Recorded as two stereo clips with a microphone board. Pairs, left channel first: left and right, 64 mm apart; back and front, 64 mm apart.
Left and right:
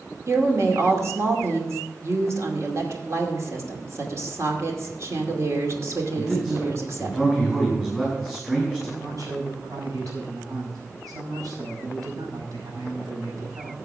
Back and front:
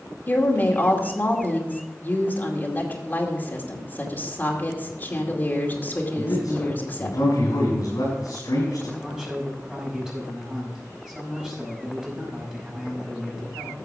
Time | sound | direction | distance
0.3 | a woman speaking | 120° right | 2.5 m
6.2 | a man speaking | 165° right | 6.5 m
9.0 | a man speaking | 80° right | 5.5 m